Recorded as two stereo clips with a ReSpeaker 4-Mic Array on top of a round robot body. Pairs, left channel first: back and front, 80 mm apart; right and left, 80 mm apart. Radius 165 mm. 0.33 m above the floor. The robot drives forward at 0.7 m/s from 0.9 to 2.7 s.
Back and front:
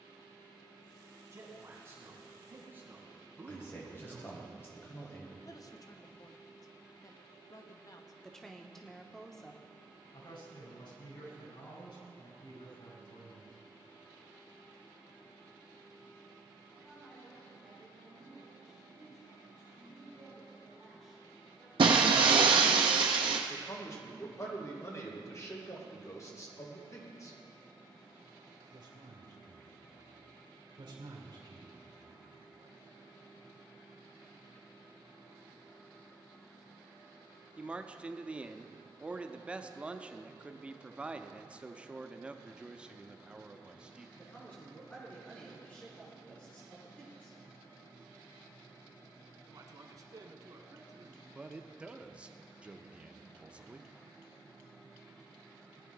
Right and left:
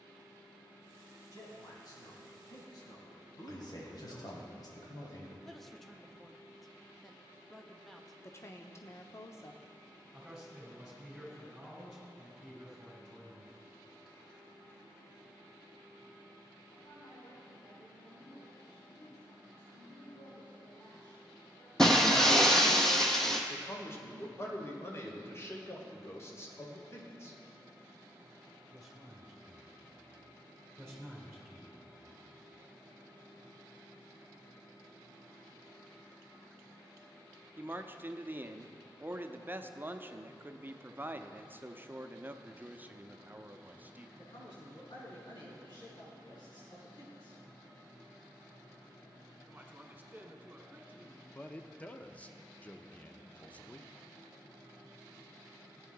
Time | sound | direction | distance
1.3 | a man speaking | 50° right | 4 m
3.5 | a man speaking | 120° right | 3 m
5.4 | a man speaking | 175° right | 1.3 m
8.2 | a woman speaking | 100° right | 1.0 m
10.1 | a man speaking | 175° left | 4.5 m
16.7 | a woman speaking | 95° right | 4.5 m
21.8 | breaking glass | 5° right | 0.8 m
23.5 | a man speaking | 140° right | 2.5 m
28.7 | a man speaking | 5° left | 2 m
30.8 | a man speaking | 5° right | 3 m
37.6 | a man speaking | 60° left | 0.9 m
42.4 | a man speaking | 60° left | 0.9 m
44.2 | a man speaking | 105° right | 5.5 m
49.5 | a man speaking | 25° left | 2 m
51.3 | a man speaking | 50° right | 1.0 m